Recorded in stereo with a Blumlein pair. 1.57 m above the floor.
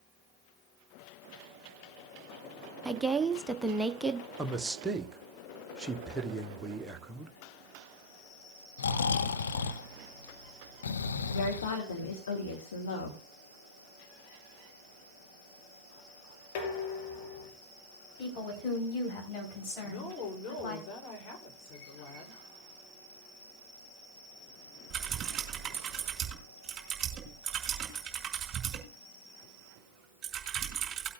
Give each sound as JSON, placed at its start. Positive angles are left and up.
{"t": 2.9, "sound": "a woman speaking", "azimuth_deg": -5, "distance_m": 0.9}
{"t": 4.4, "sound": "a man speaking", "azimuth_deg": -10, "distance_m": 1.2}
{"t": 8.8, "sound": "snoring", "azimuth_deg": 70, "distance_m": 0.9}
{"t": 11.3, "sound": "a woman speaking", "azimuth_deg": 60, "distance_m": 2.5}
{"t": 16.6, "sound": "dishes clattering", "azimuth_deg": 45, "distance_m": 1.7}
{"t": 18.2, "sound": "a woman speaking", "azimuth_deg": 35, "distance_m": 5.0}
{"t": 19.8, "sound": "a woman speaking", "azimuth_deg": 30, "distance_m": 3.5}
{"t": 24.9, "sound": "typing on a keyboard", "azimuth_deg": -25, "distance_m": 5.0}